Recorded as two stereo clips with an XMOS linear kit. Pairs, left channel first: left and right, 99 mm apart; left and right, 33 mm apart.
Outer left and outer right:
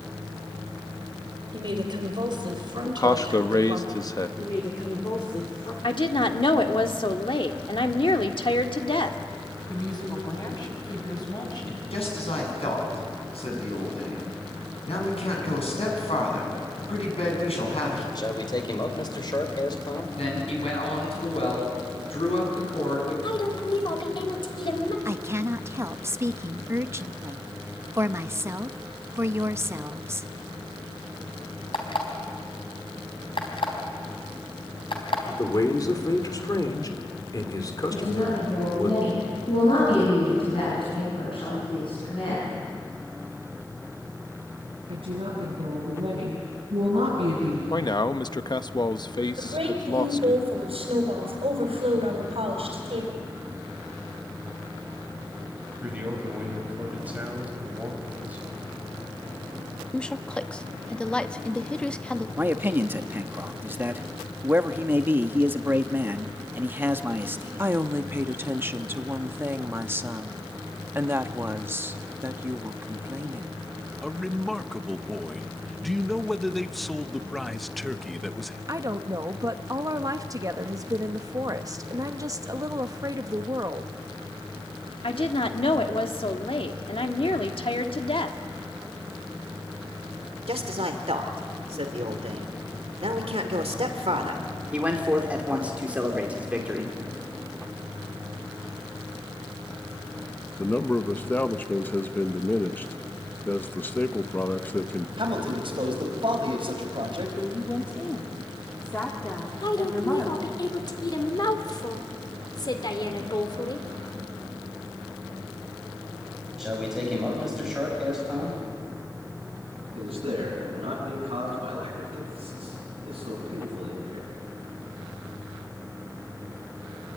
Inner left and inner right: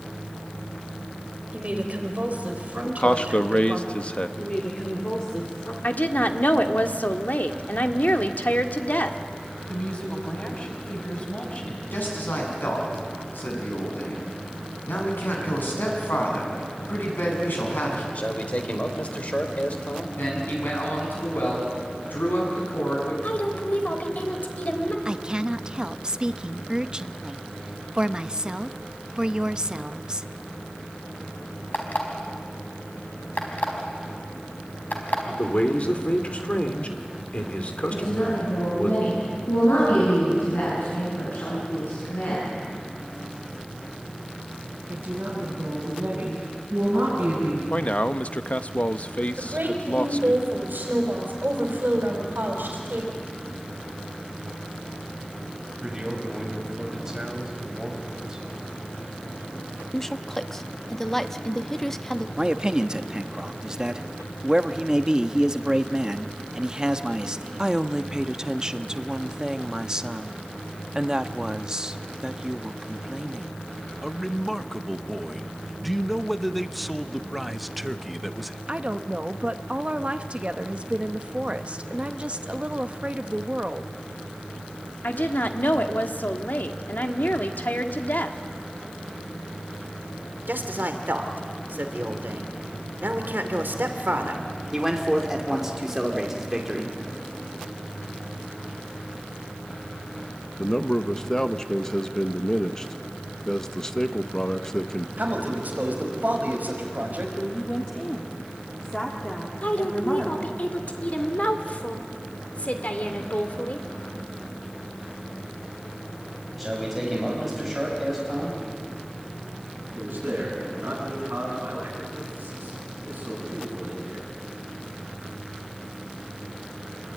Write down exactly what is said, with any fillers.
Koshka raised his head. I did not know it was so late, and I'm nearly tired to death. The musical production figures watching. Just as I thought, said the old lady. Now we can't go a step farther. Pretty bad we shall have it. Shall we take him up, Mister Sharphair's Tom? Then he went on to the well, drew up the cord. I don't believe I'll be able to get him. I cannot help speaking urgently. For myself, for yourselves. The ways of fate are strange, and his customary would... He will not be able to that chamber on his command. I do not recall the way. He will not be able to... By now, Mister Caswell's face had lost it. The snowballs overflowed on the polished table. Through the open window floated sounds of warmth. Two sharp clicks, and the light in the hideous candle. My opinion, said Pencroft, is that whoever he may be, he is a brave man, and he has my esteem. I only paid attention to one thing, my son, and that was that you were complaining. A remarkable boy. Do you know whether they've sold the prize turkey that was... I don't know, but all our life together has been in the forest, and I'm just a little afraid of the world. I did not know it was so late, and I'm nearly tired to death. Just as I thought, said the old lady. Now we can't go a step farther. He went forth at once to celebrate his victory. The number of establishments has been diminished, as the staple products that can... Hamilton exposed the quality of such a project when we went in. Sat down. I don't believe I'll be able to eat a mouthful, said Diana dolefully. Shall we take him up, Mister Sharp? asked Tom. It was there, not in the hot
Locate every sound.
1.5 s a woman speaking: 50° right (ahead or behind), 3.5 m
2.8 s a man speaking: 40° left (ahead or behind), 1.1 m
4.4 s a woman speaking: 45° left (ahead or behind), 2.5 m
5.8 s a woman speaking: 60° left (ahead or behind), 1.6 m
9.7 s a woman speaking: 45° left (ahead or behind), 5.5 m
11.9 s a man speaking: 80° left, 7.5 m
18.1 s a man speaking: 45° left (ahead or behind), 3 m
20.2 s a man speaking: 85° left, 9 m
23.2 s a woman speaking: 55° left (ahead or behind), 3.5 m
25.1 s a woman speaking: 25° right (ahead or behind), 0.7 m
31.7 s an alarm clock: 60° left (ahead or behind), 4.5 m
35.3 s a man speaking: 40° left (ahead or behind), 2.5 m
37.9 s a woman speaking: 60° left (ahead or behind), 9 m
44.9 s a woman speaking: 60° right (ahead or behind), 8.5 m
47.7 s a man speaking: 45° left (ahead or behind), 0.8 m
49.4 s a woman speaking: 80° right, 4.5 m
55.8 s a man speaking: 15° right (ahead or behind), 5 m
59.9 s a woman speaking: 10° left (ahead or behind), 1.1 m
62.4 s a man speaking: 20° right (ahead or behind), 1.1 m
67.6 s a woman speaking: 20° right (ahead or behind), 0.9 m
74.0 s a man speaking: centre (ahead or behind), 0.9 m
78.7 s a woman speaking: 35° right (ahead or behind), 0.8 m
85.0 s a woman speaking: 65° left (ahead or behind), 1.7 m
90.5 s a man speaking: 80° right, 2.5 m
94.7 s a man speaking: 15° right (ahead or behind), 2.5 m
100.6 s a man speaking: 20° left (ahead or behind), 1.0 m
105.2 s a man speaking: 60° right (ahead or behind), 5 m
107.4 s a woman speaking: 25° left (ahead or behind), 2.5 m
109.6 s a woman speaking: 45° left (ahead or behind), 2.5 m
116.6 s a man speaking: 5° right (ahead or behind), 5 m
120.0 s a man speaking: 65° right (ahead or behind), 8.5 m